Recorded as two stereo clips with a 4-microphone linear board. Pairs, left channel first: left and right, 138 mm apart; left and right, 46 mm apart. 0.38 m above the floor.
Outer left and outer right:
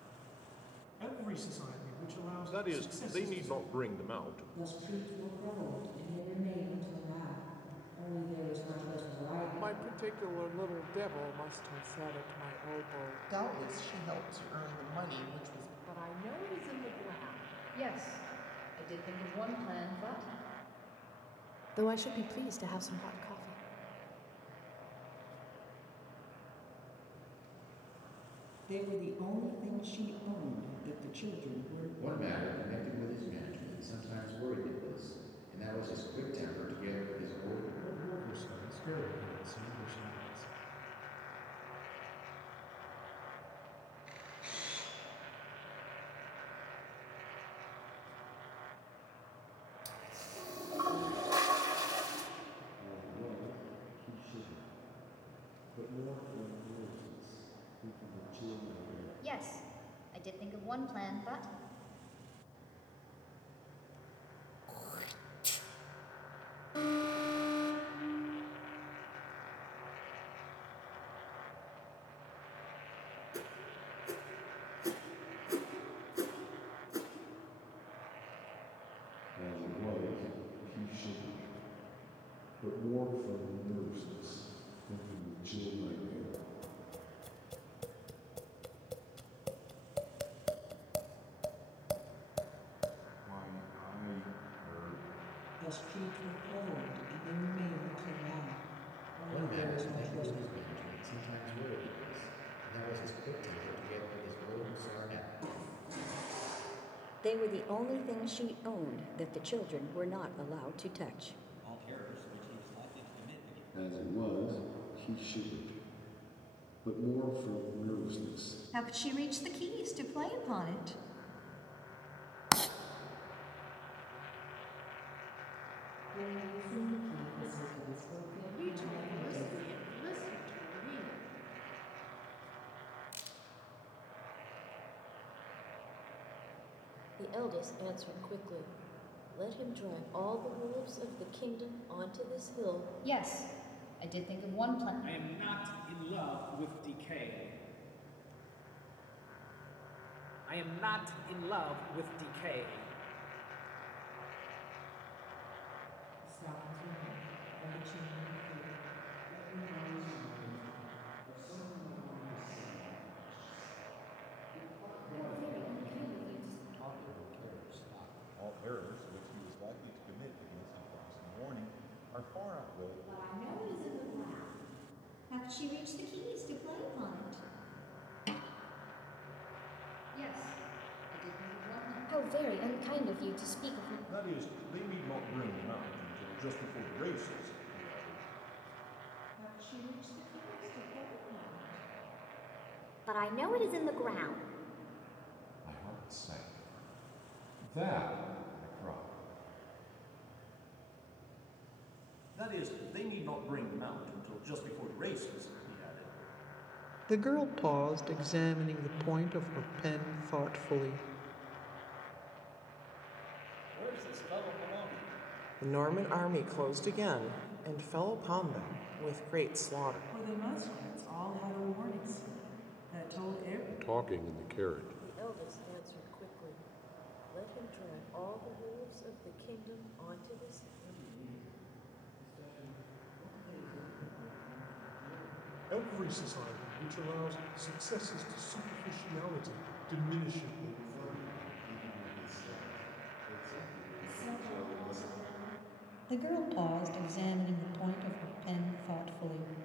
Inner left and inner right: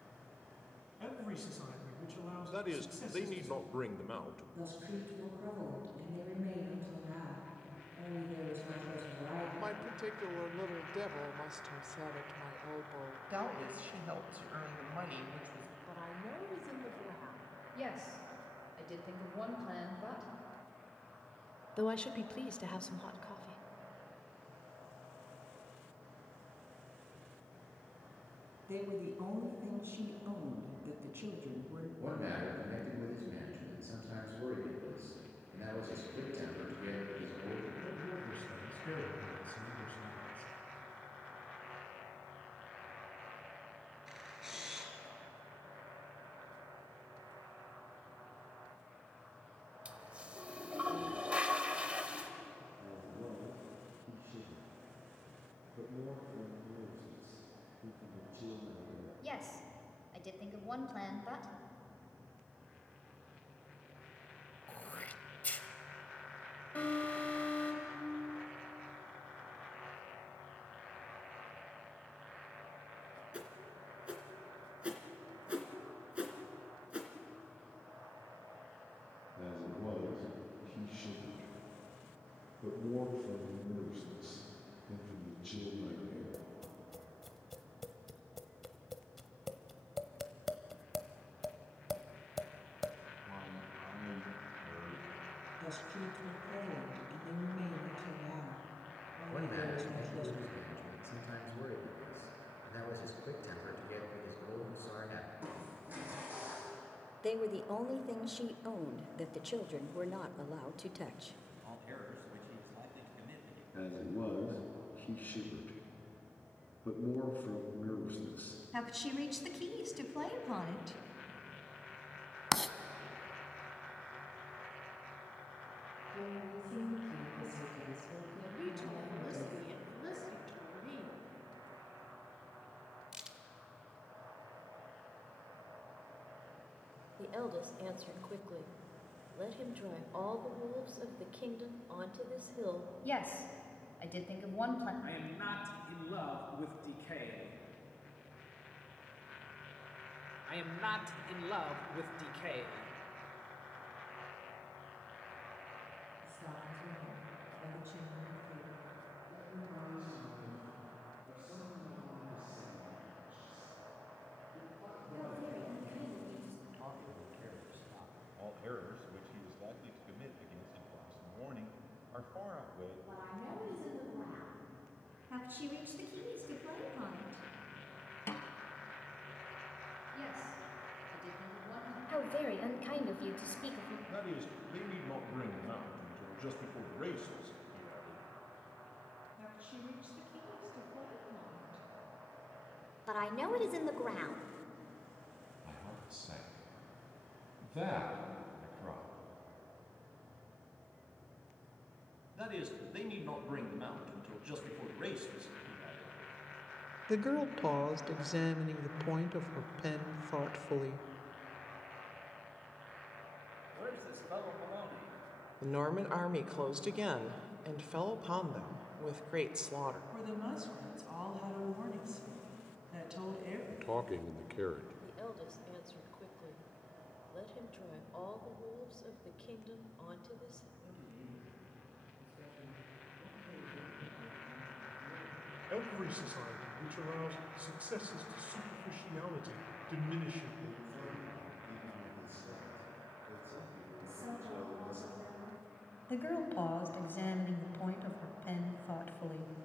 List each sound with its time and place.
1.0 s a man speaking: centre (ahead or behind), 3.5 m
2.5 s a man speaking: 10° left (ahead or behind), 1.1 m
4.5 s a woman speaking: 55° right (ahead or behind), 6 m
9.6 s a woman speaking: 15° right (ahead or behind), 0.8 m
13.3 s a woman speaking: 35° right (ahead or behind), 2.0 m
15.9 s a woman speaking: centre (ahead or behind), 1.2 m
17.8 s a woman speaking: 5° right (ahead or behind), 2 m
21.8 s a woman speaking: 25° left (ahead or behind), 1.0 m
28.7 s a woman speaking: 65° right (ahead or behind), 3 m
32.0 s a man speaking: 75° right (ahead or behind), 7 m
37.8 s a man speaking: 30° left (ahead or behind), 5 m
44.1 s a camera shutter: 10° right (ahead or behind), 2.5 m
49.9 s a toilet flushing: 30° right (ahead or behind), 1.2 m
52.8 s a man speaking: 65° right (ahead or behind), 3.5 m
59.2 s a woman speaking: 5° left (ahead or behind), 1.9 m
64.7 s throat clearing: 40° left (ahead or behind), 0.7 m
66.8 s an alarm: 35° left (ahead or behind), 3 m
73.3 s a whoosh: 25° right (ahead or behind), 2.5 m
79.4 s a man speaking: 10° right (ahead or behind), 6.5 m
86.3 s tapping: 5° left (ahead or behind), 1.0 m
93.3 s a man speaking: 20° right (ahead or behind), 3.5 m
95.6 s a woman speaking: 5° left (ahead or behind), 8 m
99.3 s a man speaking: 65° left (ahead or behind), 5 m
105.3 s crushing: 45° right (ahead or behind), 8 m
107.2 s a woman speaking: 5° right (ahead or behind), 1.0 m
111.6 s a man speaking: 55° right (ahead or behind), 3 m
113.7 s a man speaking: 40° left (ahead or behind), 4 m
118.7 s a woman speaking: centre (ahead or behind), 2.5 m
122.5 s writing: 5° left (ahead or behind), 0.8 m
126.1 s a woman speaking: 10° left (ahead or behind), 4.5 m
128.6 s a woman speaking: 5° left (ahead or behind), 4.5 m
133.1 s a crack: 15° right (ahead or behind), 1.4 m
137.2 s a woman speaking: 35° right (ahead or behind), 1.5 m
143.0 s a woman speaking: 45° left (ahead or behind), 2.5 m
145.0 s a man speaking: 70° left (ahead or behind), 4.5 m
150.5 s a man speaking: 15° right (ahead or behind), 1.3 m
156.2 s a woman speaking: 60° right (ahead or behind), 5.5 m
159.3 s a man speaking: 40° right (ahead or behind), 9.5 m
165.1 s a woman speaking: 60° right (ahead or behind), 6 m
166.7 s a man speaking: 45° right (ahead or behind), 3.5 m
168.4 s a man speaking: 30° right (ahead or behind), 1.4 m
173.1 s a woman speaking: 85° right, 9 m
175.3 s a woman speaking: 50° right (ahead or behind), 4 m
178.3 s a snare drum: 65° left (ahead or behind), 1.3 m
180.1 s a woman speaking: 30° right (ahead or behind), 5.5 m
182.1 s a woman speaking: 35° left (ahead or behind), 1.4 m
184.1 s a man speaking: 25° left (ahead or behind), 1.6 m
189.4 s a woman speaking: 35° right (ahead or behind), 8 m
193.1 s a woman speaking: 10° left (ahead or behind), 1.7 m
195.6 s a man speaking: 25° right (ahead or behind), 2.5 m
202.3 s a man speaking: 20° right (ahead or behind), 3 m
207.1 s a woman speaking: 5° right (ahead or behind), 0.8 m
213.7 s a man speaking: 55° right (ahead or behind), 2.5 m
215.6 s a woman speaking: 20° right (ahead or behind), 0.9 m
220.1 s a woman speaking: 15° right (ahead or behind), 3.5 m
223.7 s a man speaking: centre (ahead or behind), 0.8 m
225.0 s a woman speaking: 20° left (ahead or behind), 1.8 m
230.8 s a man speaking: 40° right (ahead or behind), 8.5 m
235.7 s a man speaking: 35° right (ahead or behind), 1.7 m
240.6 s a man speaking: 55° right (ahead or behind), 7.5 m
244.1 s a woman speaking: 75° right (ahead or behind), 6.5 m
246.1 s a woman speaking: 50° left (ahead or behind), 2.5 m